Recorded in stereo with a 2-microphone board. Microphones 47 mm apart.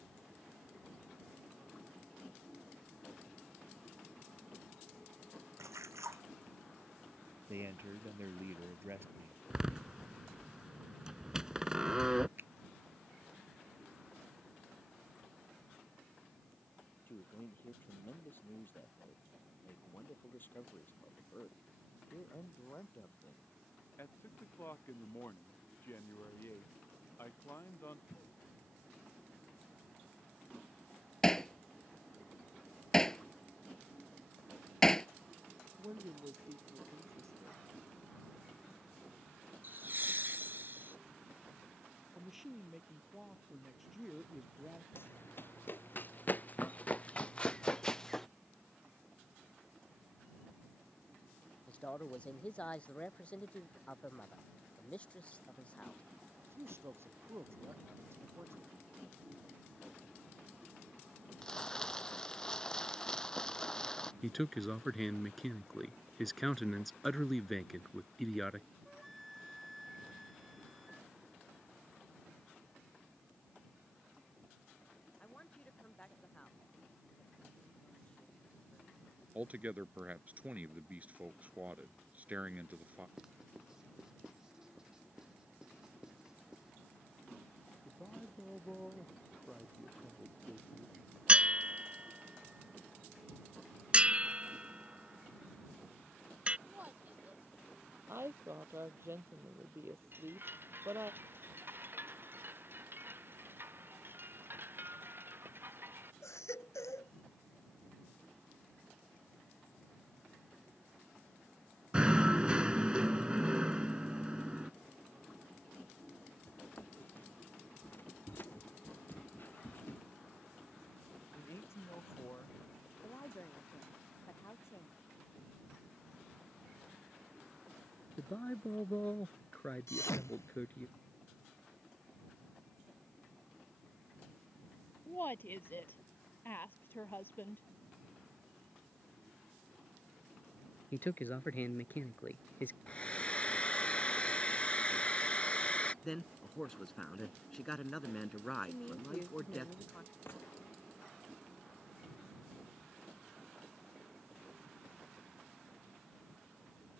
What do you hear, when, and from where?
5.6 s a splash: 80° right
7.5 s a man speaking: 60° right (ahead or behind)
9.5 s a door slam: 15° right (ahead or behind)
12.4 s a finger snap: 55° right (ahead or behind)
17.1 s a man speaking: 45° left (ahead or behind)
24.0 s a man speaking: 55° left (ahead or behind)
28.1 s a cough: 75° left (ahead or behind)
31.2 s hammering: 15° left (ahead or behind)
35.8 s a woman speaking: 80° right
39.6 s laughter: 45° right (ahead or behind)
42.1 s a man speaking: 5° right (ahead or behind)
45.0 s running footsteps: 55° left (ahead or behind); by 48.3 s 10° left (ahead or behind)
51.7 s a man speaking: 25° left (ahead or behind)
56.4 s a man speaking: 60° right (ahead or behind)
61.4 s crumpling: 15° left (ahead or behind)
64.2 s a man speaking: centre (ahead or behind)
68.8 s a flute: centre (ahead or behind)
75.2 s a woman speaking: 20° left (ahead or behind)
79.3 s a man speaking: 35° right (ahead or behind)
83.2 s writing: 15° right (ahead or behind)
87.8 s a man speaking: centre (ahead or behind)
91.3 s a bell: 25° right (ahead or behind)
96.7 s a woman speaking: 35° right (ahead or behind)
98.1 s a woman speaking: 60° right (ahead or behind)
100.1 s a chime: 50° right (ahead or behind)
106.2 s a baby crying: 80° left
111.9 s knocking: 20° right (ahead or behind)
116.5 s footsteps: 45° left (ahead or behind)
121.3 s a man speaking: 60° left (ahead or behind)
123.0 s a woman speaking: 65° left (ahead or behind)
128.2 s a man speaking: 35° left (ahead or behind)
129.9 s a thud: 90° left
135.1 s a woman speaking: 45° left (ahead or behind)
140.9 s a man speaking: 45° left (ahead or behind)
142.9 s a hair dryer: 25° left (ahead or behind)
146.0 s a man speaking: 15° left (ahead or behind)
148.7 s a woman speaking: 25° left (ahead or behind)
150.3 s a gunshot: 50° left (ahead or behind)